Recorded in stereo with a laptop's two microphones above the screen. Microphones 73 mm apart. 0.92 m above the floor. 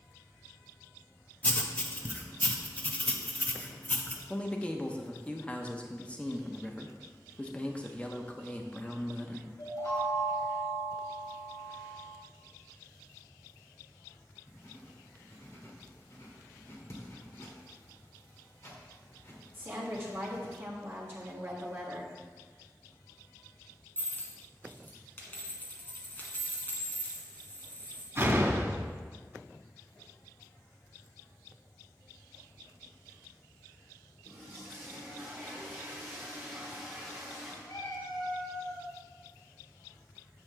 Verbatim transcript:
Only the gables of a few houses can be seen from the river, whose banks of yellow clay and brown mud. Sandridge lighted the camp lantern and read the letter.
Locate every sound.
1.4 s writing: 20° left (ahead or behind), 0.5 m
4.3 s a man speaking: 15° left (ahead or behind), 0.8 m
9.6 s a chime: 50° left (ahead or behind), 3 m
14.5 s writing: 40° left (ahead or behind), 1.2 m
19.5 s a woman speaking: 30° right (ahead or behind), 1.5 m
24.0 s a dropped coin: 25° left (ahead or behind), 1.5 m
28.2 s an explosion: 35° right (ahead or behind), 1.7 m
34.2 s a toilet flushing: 25° right (ahead or behind), 2.5 m
37.6 s a cat meowing: 60° left (ahead or behind), 3 m